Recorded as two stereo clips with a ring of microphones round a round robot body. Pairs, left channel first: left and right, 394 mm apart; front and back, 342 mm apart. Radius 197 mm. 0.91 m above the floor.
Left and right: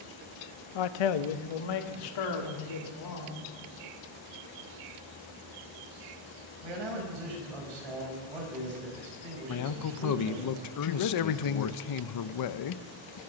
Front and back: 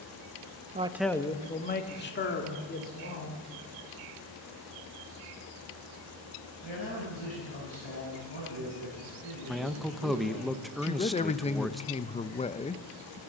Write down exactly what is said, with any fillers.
I tell you, it will make it stir when it gets long. My Uncle Toby looked She risked earnestly everything that towards came her way.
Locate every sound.
0.8 s a man speaking: 115° left, 0.7 m; by 3.4 s 50° left, 3 m
6.6 s a man speaking: 70° right, 5.5 m
9.5 s a man speaking: 90° left, 0.8 m
10.8 s a man speaking: 70° left, 0.6 m